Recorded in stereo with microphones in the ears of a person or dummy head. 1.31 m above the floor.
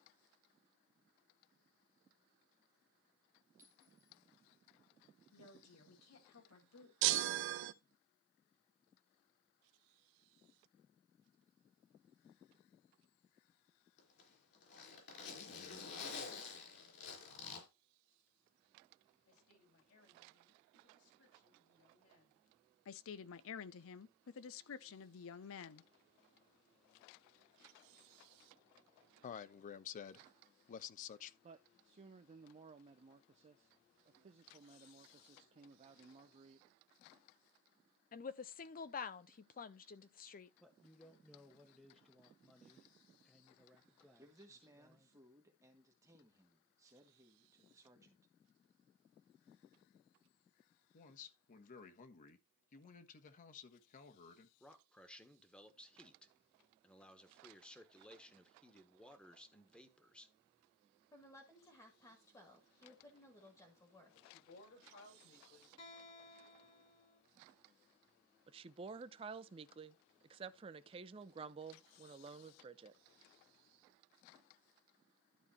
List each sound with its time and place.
3.6 s a clink: 20° right (ahead or behind), 2.5 m
5.3 s a woman speaking: 80° left, 4.5 m
7.0 s a chime: 65° right (ahead or behind), 0.5 m
14.0 s a zipper: 65° left (ahead or behind), 4 m
19.2 s a woman speaking: 85° left, 6 m
22.9 s a woman speaking: 70° left (ahead or behind), 0.8 m
29.2 s a man speaking: 50° left (ahead or behind), 0.8 m
31.4 s a man speaking: 35° right (ahead or behind), 0.6 m
38.1 s a woman speaking: 40° left (ahead or behind), 0.6 m
40.6 s a man speaking: 10° left (ahead or behind), 1.1 m
44.1 s a man speaking: 20° right (ahead or behind), 1.8 m
50.9 s a man speaking: 50° left (ahead or behind), 1.4 m
54.6 s a man speaking: 10° left (ahead or behind), 1.5 m
61.1 s a woman speaking: 10° left (ahead or behind), 2 m
64.1 s a woman speaking: 80° left, 7 m
65.8 s a guitar: 85° left, 4 m
68.5 s a woman speaking: 25° right (ahead or behind), 0.7 m